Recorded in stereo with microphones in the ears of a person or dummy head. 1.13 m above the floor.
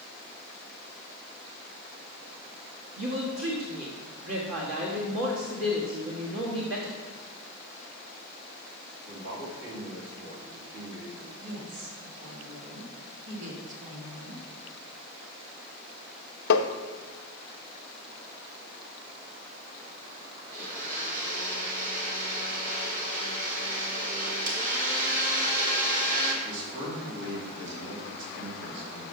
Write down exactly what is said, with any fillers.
You will treat me, Raphael, with more civility when you know me better. In my opinion, this morning is duly... Yes, you give it to me.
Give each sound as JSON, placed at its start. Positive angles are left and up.
{"t": 3.0, "sound": "a woman speaking", "side_deg": -80, "distance_m": 1.4}
{"t": 9.1, "sound": "a man speaking", "side_deg": -75, "distance_m": 2.5}
{"t": 11.4, "sound": "a woman speaking", "side_deg": -70, "distance_m": 2.5}
{"t": 16.5, "sound": "tapping", "side_deg": 70, "distance_m": 0.7}
{"t": 20.5, "sound": "a blender", "side_deg": -50, "distance_m": 1.7}
{"t": 26.4, "sound": "a man speaking", "side_deg": -65, "distance_m": 2.5}